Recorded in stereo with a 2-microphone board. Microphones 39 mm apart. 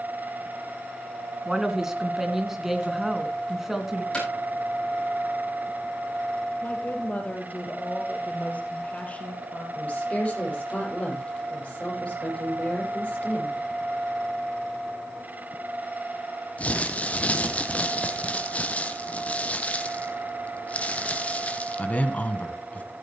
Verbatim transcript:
One of his companions gave a howl and fell to the My good mother did all that the most compassionate father. There was scarcely a spot left of self-respecting American skin. I am Amber.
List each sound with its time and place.
1.4 s a woman speaking: 10° right (ahead or behind), 2.5 m
4.1 s hammering: 25° left (ahead or behind), 9.5 m
6.6 s a woman speaking: 35° left (ahead or behind), 5 m
9.8 s a woman speaking: 25° left (ahead or behind), 7 m
16.6 s crumpling: 35° left (ahead or behind), 1.3 m
21.8 s a man speaking: 35° left (ahead or behind), 1.7 m